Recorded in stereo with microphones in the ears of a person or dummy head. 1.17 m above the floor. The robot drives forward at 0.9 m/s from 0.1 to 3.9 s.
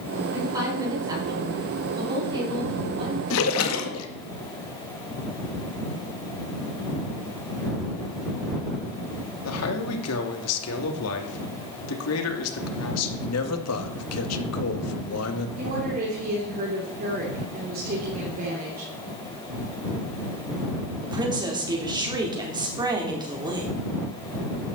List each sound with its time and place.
0.3 s a woman speaking: 20° right (ahead or behind), 8.5 m; by 3.2 s 30° right (ahead or behind), 6.5 m
3.3 s a splash: 75° left (ahead or behind), 1.7 m; by 4.1 s 85° left, 1.7 m
9.4 s a man speaking: 80° left, 2.5 m
13.2 s a man speaking: 80° left, 2 m
15.6 s a woman speaking: 45° right (ahead or behind), 3 m
21.0 s a woman speaking: 20° right (ahead or behind), 3.5 m